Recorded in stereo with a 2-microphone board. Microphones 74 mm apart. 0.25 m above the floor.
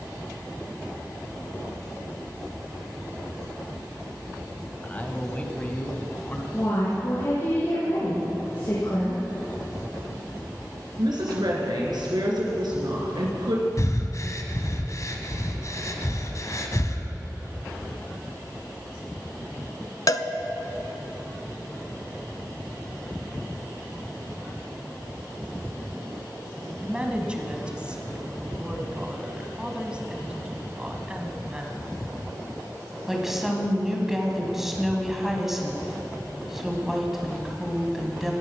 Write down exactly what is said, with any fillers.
I will wait for you. Why? We'll get you to get ready, said Clem. Missus Redbank swears it was not, and could... Managers were daughter, fathers and thought and men. Like some new gathered snowy hyacinth, so white and cold and delicate.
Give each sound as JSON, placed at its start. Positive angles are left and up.
{"t": 4.8, "sound": "a man speaking", "side_deg": 20, "distance_m": 1.1}
{"t": 6.5, "sound": "a woman speaking", "side_deg": 40, "distance_m": 5.0}
{"t": 11.0, "sound": "a woman speaking", "side_deg": -70, "distance_m": 3.5}
{"t": 13.8, "sound": "breathing", "side_deg": 50, "distance_m": 1.0}
{"t": 20.1, "sound": "a cowbell", "side_deg": 55, "distance_m": 0.5}
{"t": 26.7, "sound": "a woman speaking", "side_deg": -15, "distance_m": 1.4}
{"t": 33.1, "sound": "a woman speaking", "side_deg": -5, "distance_m": 1.8}